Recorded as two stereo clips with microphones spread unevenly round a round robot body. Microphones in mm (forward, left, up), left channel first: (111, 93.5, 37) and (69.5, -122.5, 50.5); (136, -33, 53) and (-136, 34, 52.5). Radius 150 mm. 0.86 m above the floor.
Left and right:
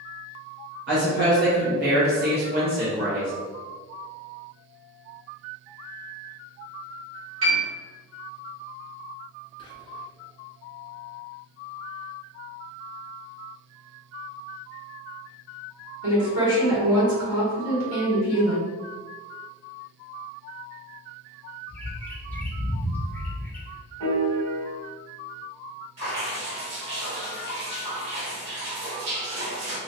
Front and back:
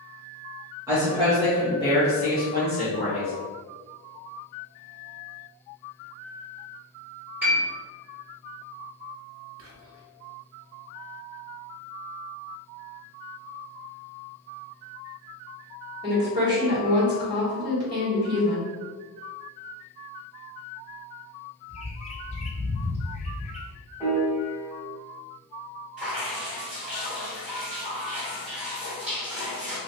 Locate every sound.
0.9 s a woman speaking: 120° right, 1.2 m; by 3.3 s 50° right, 1.6 m
7.4 s a piano: 110° right, 1.9 m
9.6 s whispering: 140° left, 1.0 m
16.0 s a woman speaking: 120° right, 1.7 m
21.7 s a bird: 15° left, 0.9 m
24.0 s a piano: 110° right, 1.4 m
26.0 s dripping: 105° right, 1.7 m